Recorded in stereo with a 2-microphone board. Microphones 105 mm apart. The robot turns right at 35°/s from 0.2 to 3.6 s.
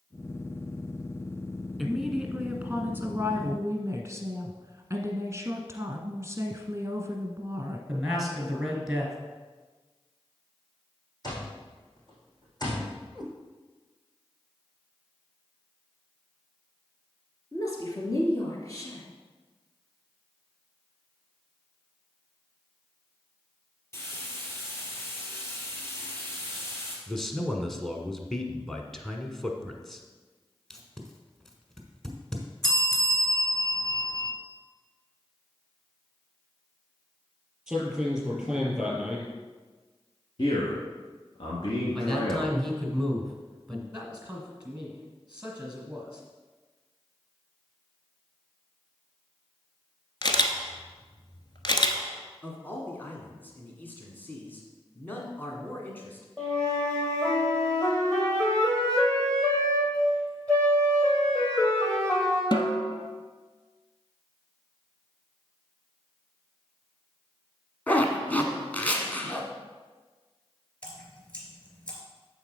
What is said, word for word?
Immediately upon its arrival, we made sail, and in a short time were safely over the bar at the Mask of the Red Death. Must be from New York, sure. The snow on this log was beaten by tiny footprints. Certain things were planned that night. Here, I'm being By that time he could move, but that was comfort to me, such as it was. Of all the islands in the eastern seas, none are more interesting.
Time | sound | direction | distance
1.8 | a woman speaking | straight behind | 1.2 m
7.9 | a man speaking | 5° right (ahead or behind) | 2.5 m
11.2 | an alarm clock | 40° left (ahead or behind) | 4 m
13.2 | a cat meowing | 5° right (ahead or behind) | 1.6 m
17.5 | a woman speaking | 30° left (ahead or behind) | 2.5 m
23.9 | frying | 25° left (ahead or behind) | 2.5 m
27.1 | a man speaking | 5° left (ahead or behind) | 1.1 m
30.7 | tape being pulled | 5° left (ahead or behind) | 1.4 m
32.6 | a bell | 5° left (ahead or behind) | 1.7 m
37.7 | a man speaking | centre (ahead or behind) | 4 m
40.4 | a man speaking | 50° left (ahead or behind) | 1.8 m
41.9 | a man speaking | 5° left (ahead or behind) | 1.7 m
43.9 | a man speaking | 10° right (ahead or behind) | 1.4 m
50.2 | a camera shutter | 45° left (ahead or behind) | 1.0 m
52.4 | a man speaking | 20° left (ahead or behind) | 1.4 m
56.4 | a flute | 15° left (ahead or behind) | 3 m
62.5 | a snare drum | 45° left (ahead or behind) | 0.9 m
67.9 | a zipper | 15° left (ahead or behind) | 1.2 m
70.8 | dripping | 10° left (ahead or behind) | 2.5 m